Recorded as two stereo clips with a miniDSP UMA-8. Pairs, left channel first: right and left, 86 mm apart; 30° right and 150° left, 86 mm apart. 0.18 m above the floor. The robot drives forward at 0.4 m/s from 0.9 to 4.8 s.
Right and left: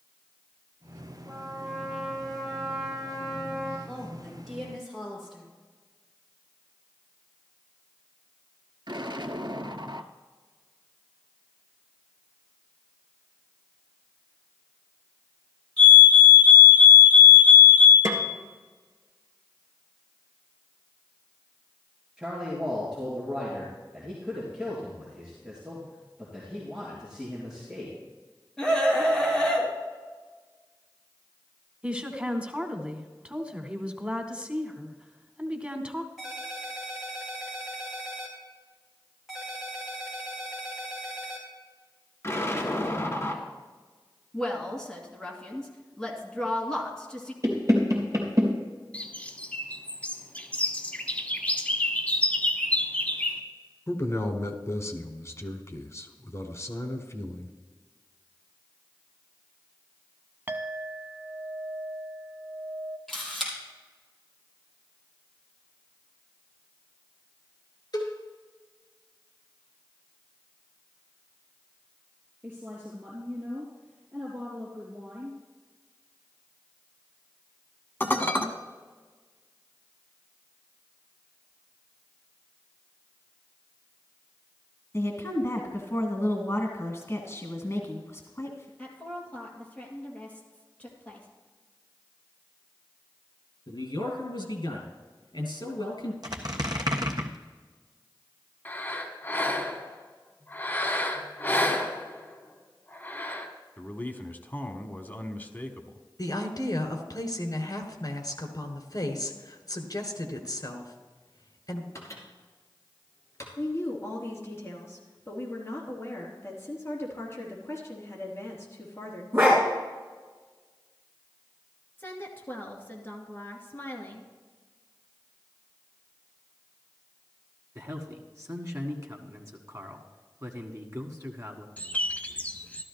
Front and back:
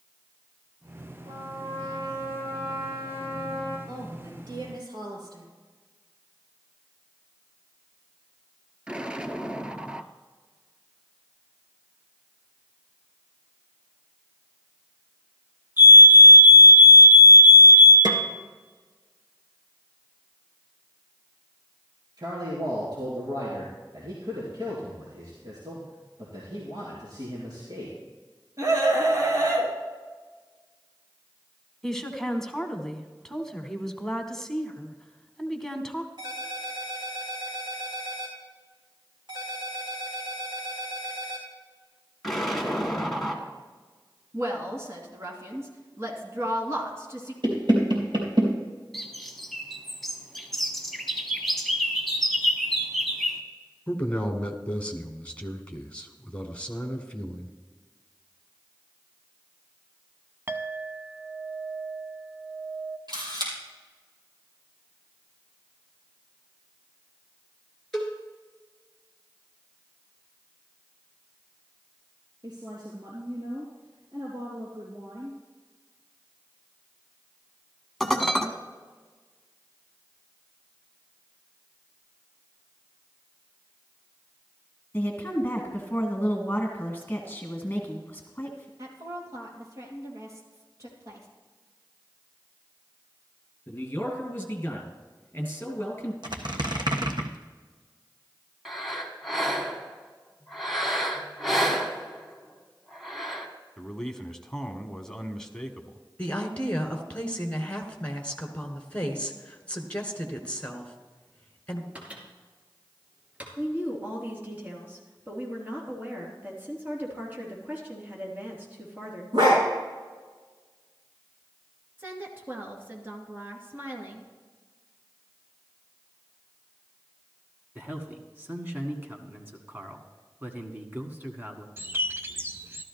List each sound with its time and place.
1.3 s a trumpet: 170° left, 2.5 m; by 3.8 s 175° left, 3.5 m
3.9 s a woman speaking: straight behind, 6 m
8.9 s an explosion: 75° left, 0.7 m
15.8 s a fire alarm: 160° right, 3 m
18.1 s a snare drum: 135° left, 1.6 m
22.2 s a man speaking: 170° left, 3 m
28.6 s a scream: 170° right, 3.5 m
31.8 s a woman speaking: 45° left, 1.0 m
36.2 s a ringtone: 175° left, 4.5 m
42.2 s an explosion: 115° right, 1.8 m
44.3 s a woman speaking: 170° right, 2.5 m
47.4 s knocking: 140° left, 4 m
48.9 s a bird: 115° right, 1.1 m
53.9 s a man speaking: 90° right, 1.3 m
60.5 s a clink: 125° left, 0.7 m
63.1 s a camera shutter: straight behind, 4 m
67.9 s a cowbell: 110° right, 2.5 m
72.4 s a woman speaking: 155° left, 3 m
78.0 s dishes clattering: 115° right, 1.0 m
84.9 s a woman speaking: 75° right, 1.9 m
88.8 s a woman speaking: 165° right, 4 m
93.7 s a man speaking: 95° right, 2.5 m
96.2 s a squeak: 125° left, 1.3 m
98.7 s breathing: 125° right, 1.4 m
103.8 s a man speaking: 100° right, 1.0 m
106.2 s a woman speaking: 100° right, 1.7 m
112.0 s a microwave: 140° right, 2.5 m
113.6 s a woman speaking: 145° right, 3.5 m
119.3 s a dog barking: 150° left, 5.5 m
122.0 s a woman speaking: 150° right, 2.5 m
127.8 s a man speaking: 100° left, 1.4 m
131.8 s a bird: 160° right, 0.7 m